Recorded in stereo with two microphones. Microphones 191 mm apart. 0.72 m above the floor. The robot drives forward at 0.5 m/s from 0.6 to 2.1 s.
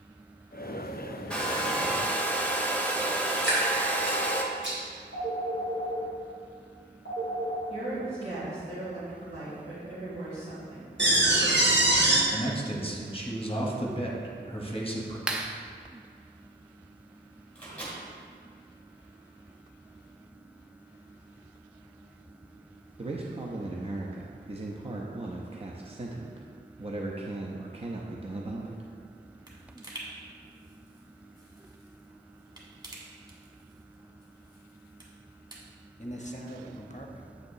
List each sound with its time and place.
1.3 s a hair dryer: 5° left (ahead or behind), 1.0 m; by 4.4 s 10° left (ahead or behind), 0.7 m
3.4 s dripping: 70° right (ahead or behind), 3 m
5.1 s a phone ringing: 80° right, 2 m
7.7 s a woman speaking: 75° right (ahead or behind), 3 m
11.0 s a door slam: 65° right (ahead or behind), 1.0 m
12.3 s a man speaking: 30° left (ahead or behind), 1.0 m
15.3 s a clap: 5° right (ahead or behind), 0.5 m
17.6 s a microwave: 5° left (ahead or behind), 2.5 m
23.0 s a man speaking: 30° right (ahead or behind), 0.6 m
29.5 s a pop: 20° right (ahead or behind), 1.4 m
36.0 s a man speaking: 40° left (ahead or behind), 0.7 m